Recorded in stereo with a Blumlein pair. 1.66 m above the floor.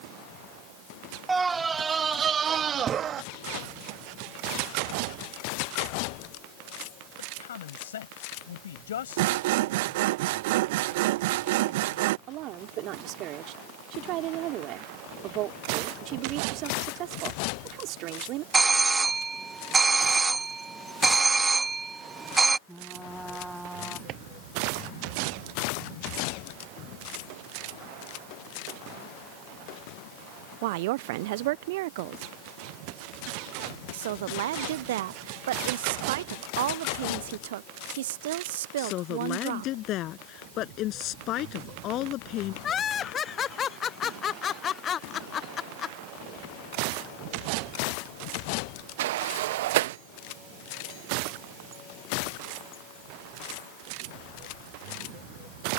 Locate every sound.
1.3 s a scream: 10° right; by 3.2 s 25° right
7.2 s a man speaking: 60° left
9.2 s sawing: 50° right
12.3 s a woman speaking: 35° right
18.5 s a doorbell: 10° right
22.7 s frying: 5° right
24.1 s a drawer: 35° right
30.6 s a woman speaking: 50° right
33.9 s a woman speaking: 60° right
38.8 s a woman speaking: 35° left
42.6 s laughter: 25° left
49.0 s a sliding door: 55° right